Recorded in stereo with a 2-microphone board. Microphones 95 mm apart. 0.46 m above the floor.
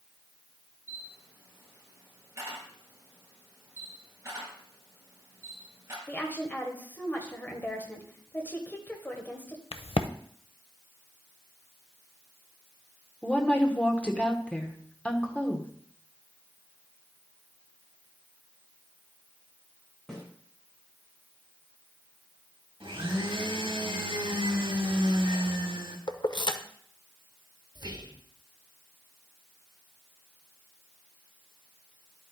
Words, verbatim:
The accident added so much to her embarrassment that she kicked her foot against it. One might have walked about there, unclothed.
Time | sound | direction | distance
0.9 | a camera shutter | 30° right (ahead or behind) | 4.5 m
6.1 | a woman speaking | 20° left (ahead or behind) | 1.6 m
9.7 | a crack | 90° left | 0.5 m
13.2 | a woman speaking | 15° left (ahead or behind) | 1.2 m
20.1 | a snare drum | 5° left (ahead or behind) | 5.5 m
22.8 | a blender | 65° right (ahead or behind) | 3 m
26.1 | keys jangling | 55° left (ahead or behind) | 0.7 m
27.8 | whispering | 45° right (ahead or behind) | 1.2 m